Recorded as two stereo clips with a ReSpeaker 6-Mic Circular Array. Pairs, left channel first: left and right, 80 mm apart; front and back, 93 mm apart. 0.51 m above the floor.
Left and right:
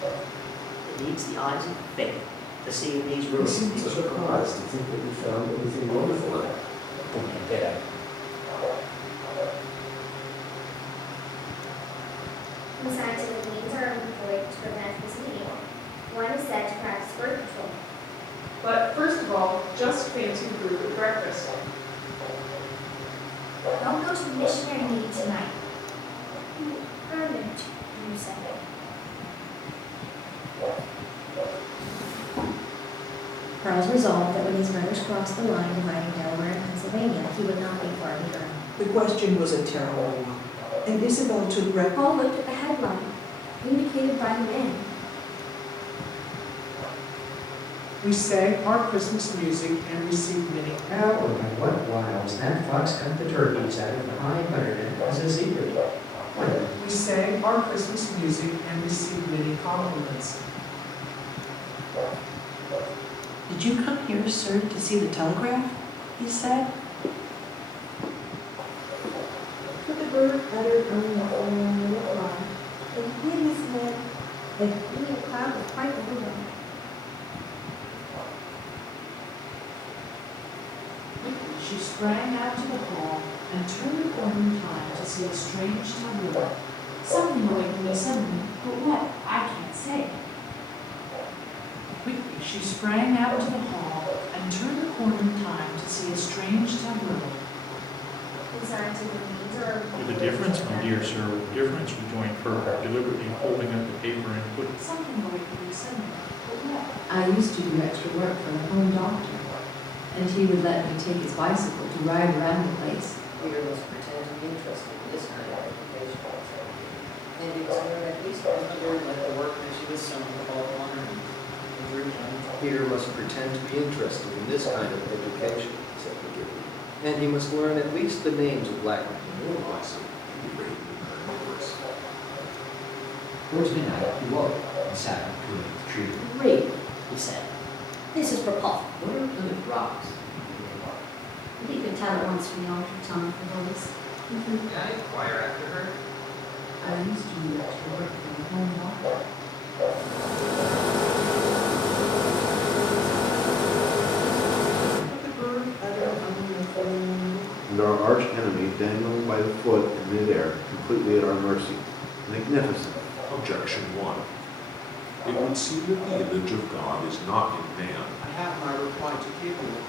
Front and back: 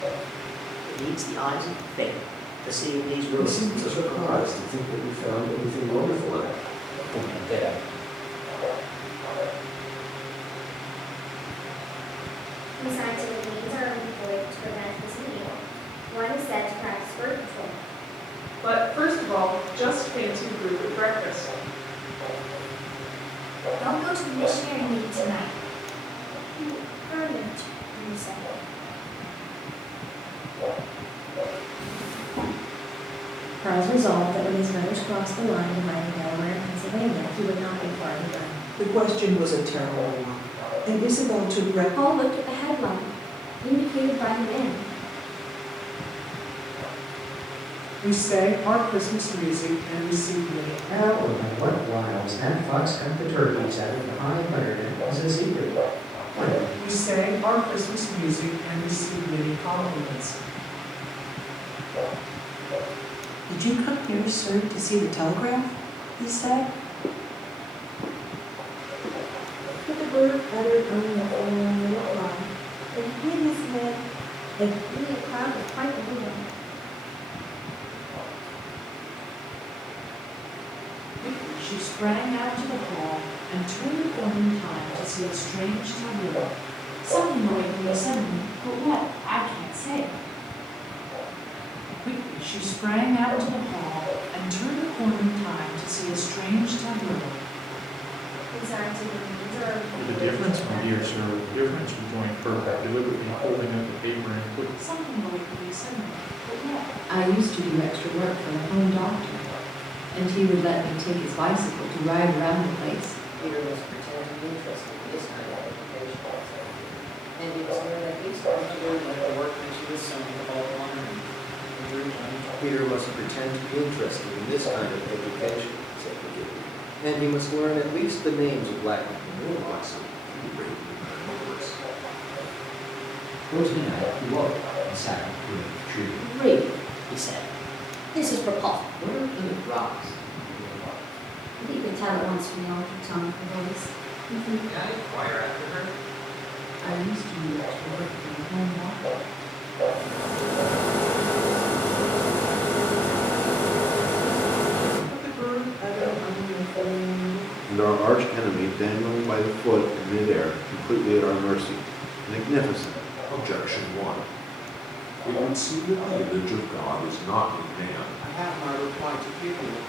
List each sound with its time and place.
0.9 s a man speaking: 55° left, 0.8 m; by 4.4 s 170° left, 1.9 m
3.4 s a man speaking: 115° right, 2.5 m
7.1 s a man speaking: 95° left, 1.0 m
12.8 s a woman speaking: 115° right, 1.7 m
18.6 s a woman speaking: 120° right, 2.0 m
23.8 s a woman speaking: 110° left, 1.4 m
26.6 s a woman speaking: 40° left, 0.9 m
31.8 s a drawer: 175° left, 1.8 m
33.6 s a woman speaking: 170° right, 1.0 m
38.8 s a woman speaking: 135° left, 2 m
42.0 s a woman speaking: 65° left, 1.4 m
48.0 s a woman speaking: 25° left, 1.0 m
50.9 s a man speaking: 175° left, 2 m
56.8 s a woman speaking: 125° left, 2.5 m
63.5 s a woman speaking: 25° right, 0.8 m
67.0 s footsteps: 55° right, 0.5 m; by 69.4 s 175° right, 2 m
69.9 s a woman speaking: 90° right, 1.7 m
74.9 s a woman speaking: 125° left, 0.8 m
81.2 s a woman speaking: 90° right, 1.6 m
87.0 s a woman speaking: 95° right, 2.0 m
92.0 s a woman speaking: 115° left, 1.1 m
98.5 s a woman speaking: 120° left, 1.8 m
100.0 s a man speaking: straight behind, 0.8 m
104.8 s a woman speaking: 130° right, 1.4 m
107.1 s a woman speaking: 110° left, 1.6 m
113.4 s a man speaking: 70° left, 1.5 m
118.5 s a man speaking: 65° left, 1.4 m
122.6 s a man speaking: 40° left, 0.7 m
129.2 s a man speaking: 125° right, 1.3 m
133.5 s a man speaking: 50° left, 1.3 m
136.2 s a man speaking: 100° left, 0.9 m
139.0 s a man speaking: 105° left, 1.5 m
141.6 s a woman speaking: 160° right, 1.5 m
144.7 s a man speaking: 115° left, 2.5 m
146.8 s a woman speaking: 90° left, 1.6 m
149.9 s a rattle: 65° left, 0.6 m
155.1 s a woman speaking: 110° left, 1.0 m
157.7 s a man speaking: 85° right, 0.6 m
163.3 s a man speaking: 15° left, 1.0 m
168.2 s a woman speaking: 170° left, 1.2 m